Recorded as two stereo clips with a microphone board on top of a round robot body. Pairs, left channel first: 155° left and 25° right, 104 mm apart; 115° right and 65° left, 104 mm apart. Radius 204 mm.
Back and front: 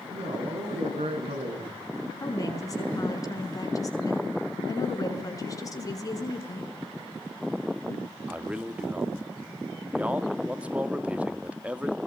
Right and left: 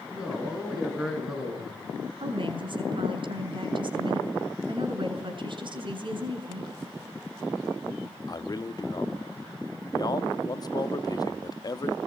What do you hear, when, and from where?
0.1 s a man speaking: 15° right, 7.5 m
2.2 s a woman speaking: 105° left, 5.5 m
8.3 s a man speaking: 95° right, 1.6 m